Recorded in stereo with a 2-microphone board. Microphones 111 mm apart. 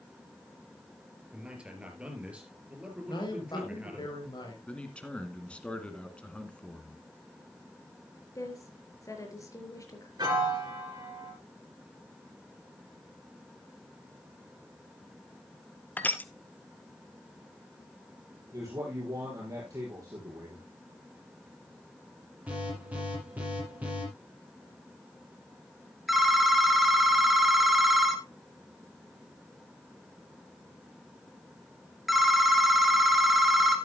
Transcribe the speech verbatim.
And nights had not done this, the leopard would have been driven out of it. Then he turned and started out to hunt for him. This, said a distinguished There's what you want on that table, said the waiter.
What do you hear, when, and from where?
1.3 s a man speaking: 10° right (ahead or behind), 4 m
3.1 s a man speaking: 40° left (ahead or behind), 4.5 m
4.7 s a man speaking: 10° left (ahead or behind), 2 m
8.3 s a woman speaking: 30° left (ahead or behind), 4 m
10.2 s a piano: 35° right (ahead or behind), 4 m
16.0 s crushing: 15° left (ahead or behind), 0.9 m
18.5 s a man speaking: 30° right (ahead or behind), 5 m
22.5 s an alarm: 10° right (ahead or behind), 6.5 m
26.1 s a phone ringing: centre (ahead or behind), 1.8 m